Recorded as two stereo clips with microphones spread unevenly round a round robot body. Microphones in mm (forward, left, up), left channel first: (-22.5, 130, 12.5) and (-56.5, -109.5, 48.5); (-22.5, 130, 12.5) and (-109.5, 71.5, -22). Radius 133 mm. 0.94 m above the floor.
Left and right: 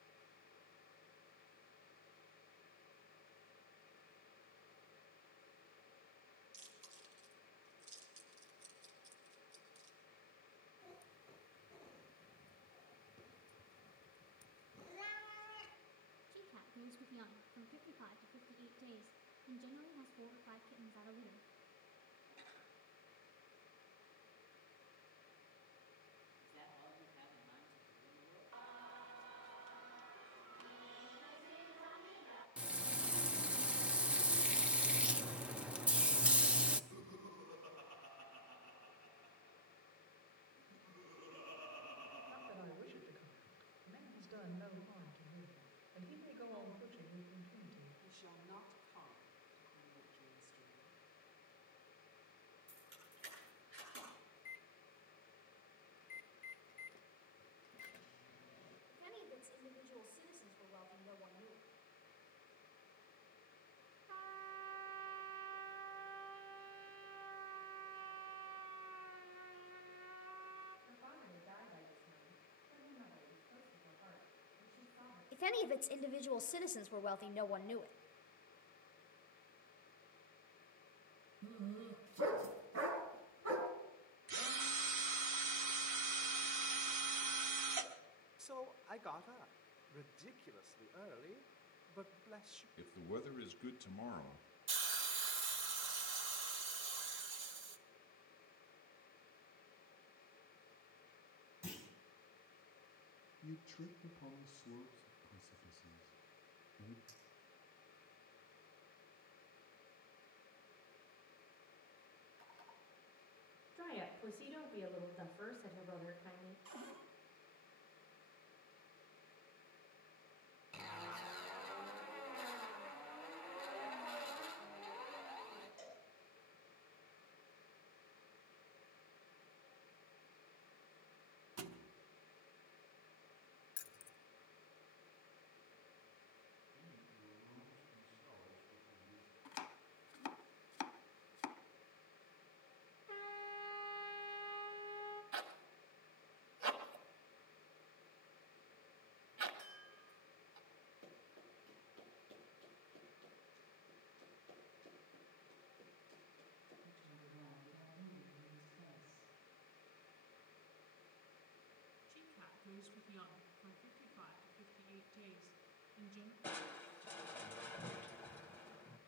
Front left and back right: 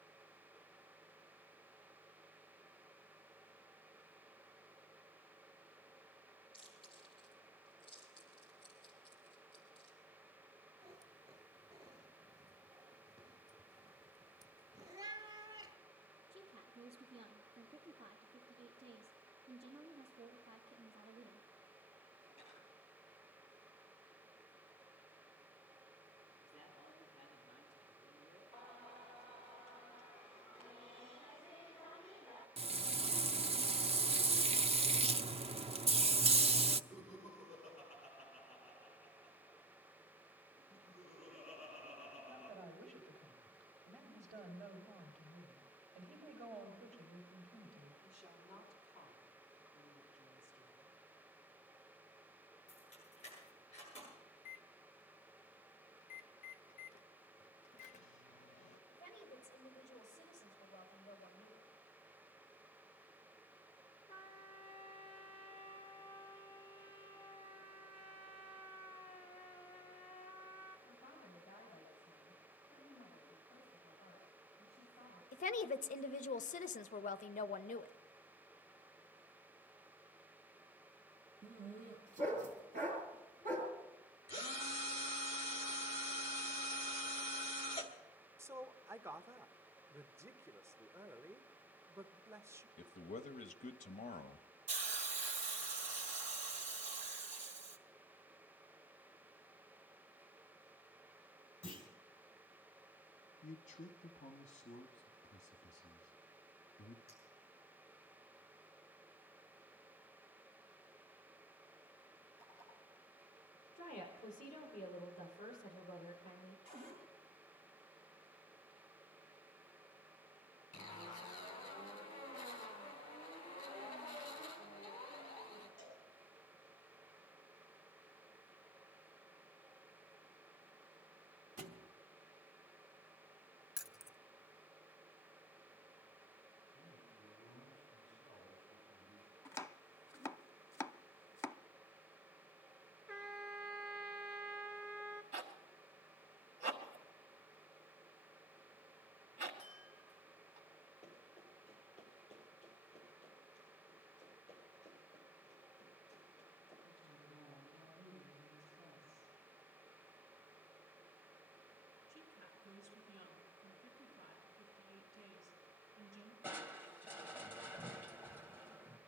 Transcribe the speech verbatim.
GCAT goes with young from fifty-five to fifty-eight days and generally has four to five kittens at a litter. Is that all you have in mind? Not that I wish it to come. Man has done no harm to me, and he may go on pushing with impunity. He shall not harm the Queen If any of its individual citizens were wealthy, no one knew. If any of its individual citizens were wealthy, no one knew it. So I got up, ridiculously early, but bless you. If the weather is good tomorrow, you tripped upon the slopes of precipices. You Dry up, Pussy. Don't be a little duffer, said her brother kindly. GCAT goes with young from fifty-five to fifty-eight days and generally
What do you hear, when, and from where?
6.5 s chewing: 70° right, 4 m
10.8 s a cat meowing: 155° left, 2.0 m
16.3 s a woman speaking: 135° right, 1.2 m
22.3 s cutlery clinking: 60° right, 10 m
26.4 s a man speaking: 65° right, 9 m
28.5 s singing: 50° right, 1.0 m
32.6 s frying: 175° left, 0.7 m
36.9 s laughter: 60° right, 9 m
42.3 s a woman speaking: 135° right, 2.5 m
48.0 s a woman speaking: 65° right, 5 m
52.7 s keys jangling: 45° right, 8.5 m
54.4 s a microwave: 20° left, 0.6 m
58.9 s a woman speaking: 25° right, 2.5 m
64.1 s a trumpet: 50° right, 1.3 m
70.9 s a woman speaking: 25° right, 5 m
75.3 s a woman speaking: 30° left, 0.5 m
81.4 s a dog barking: 125° right, 4 m
84.3 s a drill: 65° right, 1.4 m
88.4 s a man speaking: 170° left, 0.8 m
92.8 s a man speaking: 30° left, 0.7 m
94.7 s a hiss: 135° right, 1.4 m
101.6 s a clunk: 15° right, 4.5 m
103.4 s a man speaking: 20° left, 1.0 m
107.1 s a clink: 45° right, 6 m
112.4 s an alarm clock: 40° right, 8 m
113.8 s a woman speaking: straight ahead, 4 m
116.7 s a cupboard door: 90° right, 6 m
120.7 s a zipper: 10° right, 3 m
125.8 s a cowbell: 15° right, 4 m
131.6 s a thud: 125° right, 1.1 m
133.8 s keys jangling: 130° left, 0.6 m
136.7 s a man speaking: 45° right, 7.5 m
139.4 s chopping: 85° left, 0.6 m
143.1 s a trumpet: 150° left, 1.6 m
145.3 s a zipper: 115° right, 1.3 m
149.6 s a chime: 70° right, 5 m
151.0 s running footsteps: 50° right, 4.5 m; by 156.7 s 40° right, 9 m
156.8 s a woman speaking: 80° right, 9.5 m
162.1 s a woman speaking: 115° right, 5.5 m
166.4 s crushing: 160° left, 1.2 m